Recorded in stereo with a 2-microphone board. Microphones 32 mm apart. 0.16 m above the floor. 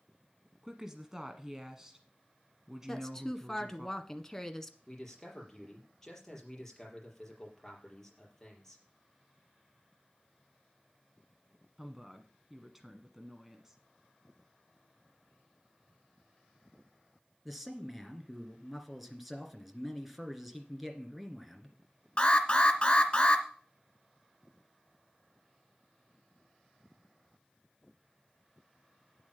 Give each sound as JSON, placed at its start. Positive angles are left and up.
{"t": 0.6, "sound": "a woman speaking", "side_deg": -15, "distance_m": 1.1}
{"t": 2.9, "sound": "a woman speaking", "side_deg": 10, "distance_m": 1.3}
{"t": 4.9, "sound": "a man speaking", "side_deg": 15, "distance_m": 4.5}
{"t": 11.8, "sound": "a woman speaking", "side_deg": -10, "distance_m": 1.1}
{"t": 17.4, "sound": "a man speaking", "side_deg": -5, "distance_m": 2.0}
{"t": 22.2, "sound": "an alarm", "side_deg": 30, "distance_m": 2.0}